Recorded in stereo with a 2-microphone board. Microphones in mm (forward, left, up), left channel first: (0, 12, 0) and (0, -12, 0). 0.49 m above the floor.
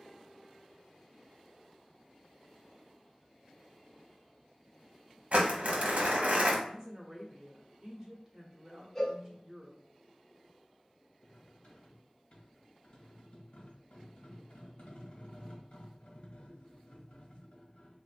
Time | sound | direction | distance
5.3 | crumpling | 80° right | 1.0 m
6.7 | a woman speaking | 25° right (ahead or behind) | 1.0 m
8.9 | a cowbell | 15° left (ahead or behind) | 1.2 m
11.2 | cutlery clinking | 55° left (ahead or behind) | 1.1 m